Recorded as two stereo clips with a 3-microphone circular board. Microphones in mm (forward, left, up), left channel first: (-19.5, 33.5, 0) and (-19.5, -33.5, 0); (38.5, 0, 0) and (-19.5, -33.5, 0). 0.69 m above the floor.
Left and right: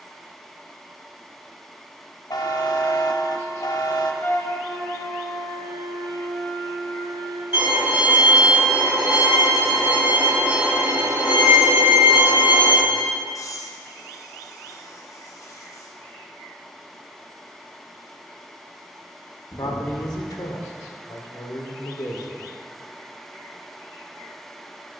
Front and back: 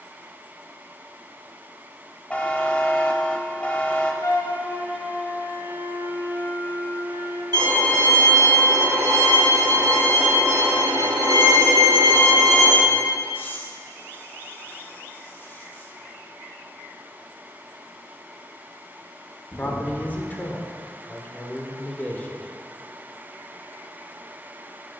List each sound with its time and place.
2.3 s a buzzer: 100° left, 1.2 m
4.2 s a flute: 40° left, 2 m
7.5 s a violin: 150° right, 4.5 m
13.3 s breathing: 80° left, 0.9 m
19.6 s a man speaking: 95° left, 1.7 m